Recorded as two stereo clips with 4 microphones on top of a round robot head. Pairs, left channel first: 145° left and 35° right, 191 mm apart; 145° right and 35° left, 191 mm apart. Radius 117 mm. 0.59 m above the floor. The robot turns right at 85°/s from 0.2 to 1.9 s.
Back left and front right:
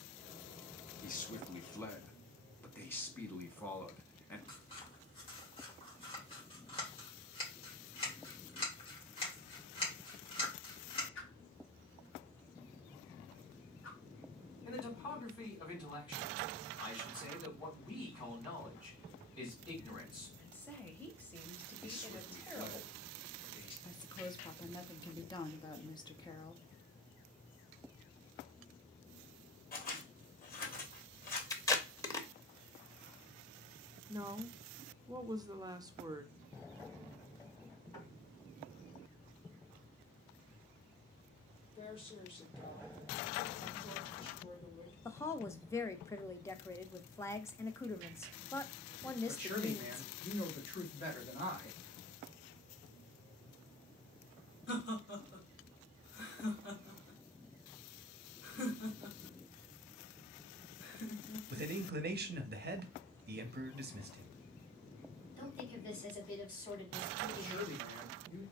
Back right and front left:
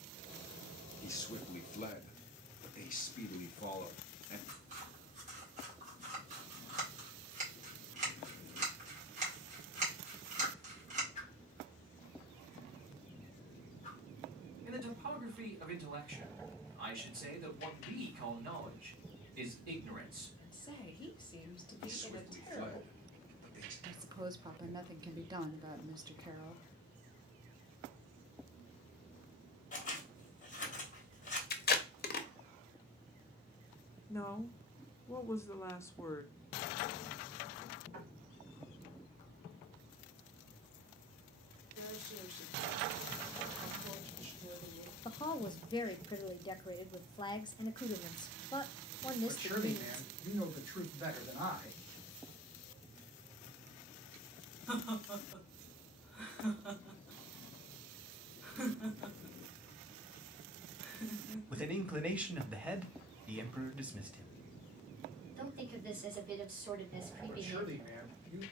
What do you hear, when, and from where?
1.0 s a man speaking: 140° left, 1.0 m; by 4.4 s 145° right, 1.0 m
4.5 s scissors: 85° left, 2.5 m
11.2 s a whoosh: 160° left, 1.1 m
14.7 s a man speaking: 75° left, 3 m
20.4 s a woman speaking: 150° right, 1.2 m
21.8 s a man speaking: 85° left, 1.7 m
23.9 s a woman speaking: 90° left, 0.7 m
29.7 s scissors: 175° left, 1.3 m
31.5 s tape being pulled: 150° right, 0.7 m
34.1 s a woman speaking: 85° right, 0.6 m
37.9 s knocking: 70° left, 2.5 m
41.8 s a woman speaking: 85° left, 1.8 m
45.0 s a woman speaking: 165° right, 0.6 m
49.3 s a man speaking: 105° left, 3 m
54.7 s laughter: 120° left, 2 m
61.5 s a man speaking: 45° right, 0.8 m
65.4 s a woman speaking: 75° left, 2.5 m
67.3 s a man speaking: 100° left, 1.7 m